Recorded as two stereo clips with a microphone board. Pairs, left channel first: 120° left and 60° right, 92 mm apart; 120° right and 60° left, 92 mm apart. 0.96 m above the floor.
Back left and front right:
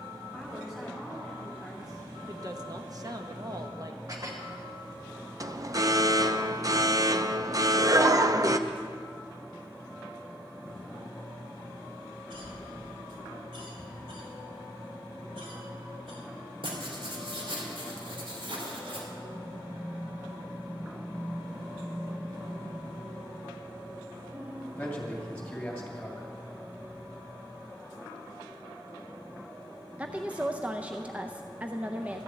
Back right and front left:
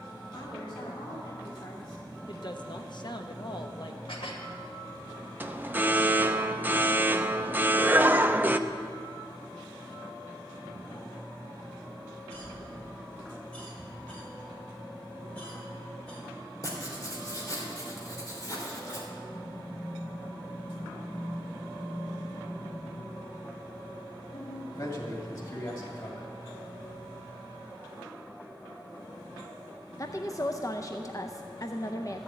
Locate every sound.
0.3 s a woman speaking: 145° right, 2.5 m
2.3 s a woman speaking: 100° right, 1.0 m
4.1 s dishes clattering: 110° right, 1.5 m
5.4 s an alarm: 10° right, 0.5 m
12.3 s a cough: 45° right, 4.5 m
16.6 s writing: 70° right, 3 m
19.3 s typing on a keyboard: 130° right, 1.1 m
24.7 s a man speaking: 160° right, 2.5 m
30.0 s a woman speaking: 125° right, 0.5 m